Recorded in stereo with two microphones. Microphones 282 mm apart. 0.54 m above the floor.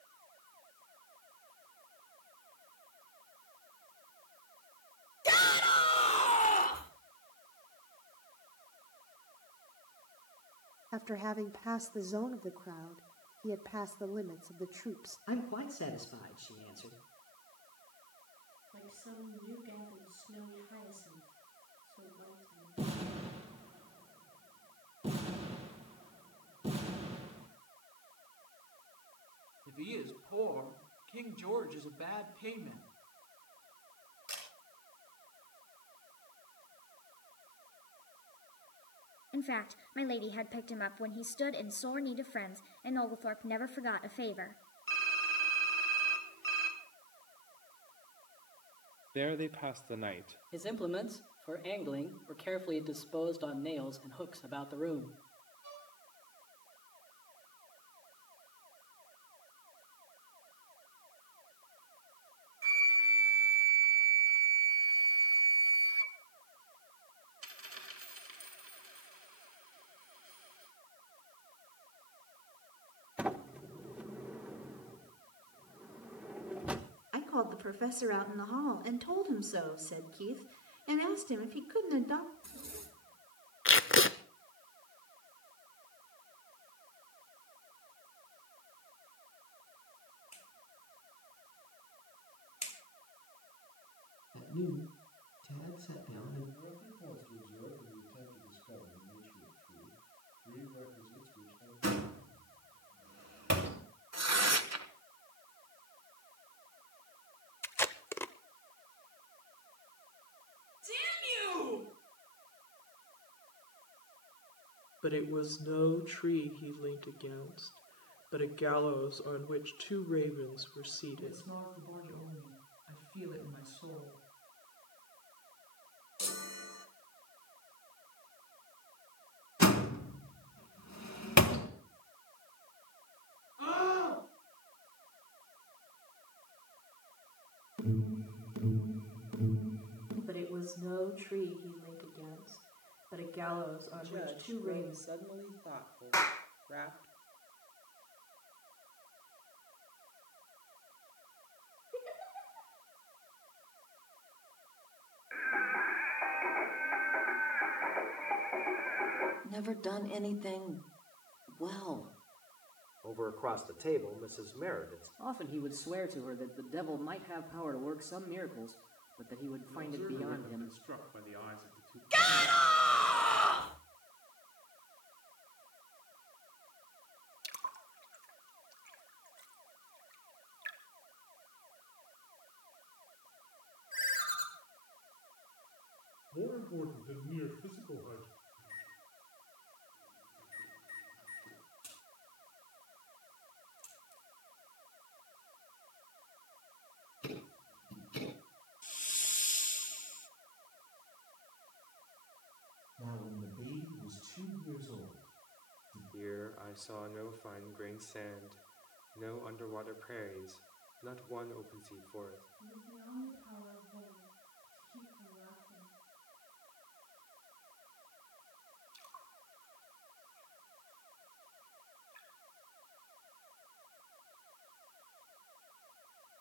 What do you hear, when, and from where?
5.2 s a shout: 15° left (ahead or behind), 2.5 m; by 6.9 s 35° left (ahead or behind), 2 m
10.9 s a woman speaking: 10° right (ahead or behind), 1.1 m
15.3 s a man speaking: 60° left (ahead or behind), 1.5 m
18.7 s a woman speaking: 45° right (ahead or behind), 8 m
22.8 s an explosion: 20° right (ahead or behind), 3 m
29.7 s a woman speaking: 70° right (ahead or behind), 2.5 m
34.3 s a camera shutter: 70° left (ahead or behind), 6.5 m
39.3 s a woman speaking: 40° left (ahead or behind), 0.7 m
44.9 s typing on a keyboard: 45° right (ahead or behind), 3.5 m
49.1 s a man speaking: 30° right (ahead or behind), 0.7 m
50.5 s a man speaking: centre (ahead or behind), 2 m
55.6 s a violin: 75° right (ahead or behind), 5.5 m
62.6 s a flute: 50° right (ahead or behind), 1.2 m
67.4 s a dropped coin: 50° right (ahead or behind), 3.5 m
73.2 s a sliding door: 5° right (ahead or behind), 1.2 m
77.1 s a woman speaking: 60° right (ahead or behind), 1.9 m
82.3 s a zipper: 65° right (ahead or behind), 1.9 m
83.7 s tape being pulled: 45° left (ahead or behind), 0.5 m
90.3 s a clap: 25° left (ahead or behind), 2.5 m
94.3 s a man speaking: 70° left (ahead or behind), 7 m
96.5 s a man speaking: 30° left (ahead or behind), 5.5 m
101.8 s a door slam: 65° right (ahead or behind), 2.5 m
104.1 s tearing paper: 65° right (ahead or behind), 1.3 m
107.6 s tape being pulled: 10° left (ahead or behind), 0.7 m
110.8 s a shout: 35° right (ahead or behind), 5 m
115.0 s a woman speaking: 55° left (ahead or behind), 1.5 m
121.2 s a woman speaking: 55° right (ahead or behind), 6 m
126.2 s a chime: 70° left (ahead or behind), 1.0 m
129.6 s a door slam: 75° left (ahead or behind), 2.0 m
133.6 s a scream: 50° left (ahead or behind), 7.5 m
137.8 s an alarm: 75° right (ahead or behind), 4 m
140.3 s a woman speaking: 10° right (ahead or behind), 4 m
143.9 s a woman speaking: 35° right (ahead or behind), 2.5 m
146.1 s a clap: 10° left (ahead or behind), 1.4 m
151.9 s a giggle: 5° left (ahead or behind), 6.5 m
155.3 s singing: centre (ahead or behind), 4.5 m
159.4 s a woman speaking: 5° left (ahead or behind), 1.7 m
163.0 s a man speaking: 5° right (ahead or behind), 2.5 m
165.2 s a man speaking: 10° right (ahead or behind), 1.4 m
169.7 s a man speaking: 55° right (ahead or behind), 2.0 m
172.1 s a shout: 5° left (ahead or behind), 6 m
177.4 s a splash: 35° right (ahead or behind), 1.5 m
183.9 s a ringtone: 30° left (ahead or behind), 2.5 m
186.3 s a man speaking: 60° left (ahead or behind), 2.5 m
188.6 s a microwave: 75° left (ahead or behind), 6.5 m
191.8 s a crack: 70° right (ahead or behind), 7.5 m
197.2 s ticking: 70° left (ahead or behind), 6 m
198.8 s a hiss: 30° left (ahead or behind), 0.8 m
203.0 s a man speaking: 15° right (ahead or behind), 5.5 m
206.1 s a man speaking: centre (ahead or behind), 2 m
212.6 s a woman speaking: 40° right (ahead or behind), 6.5 m
218.9 s a splash: 80° right, 5.5 m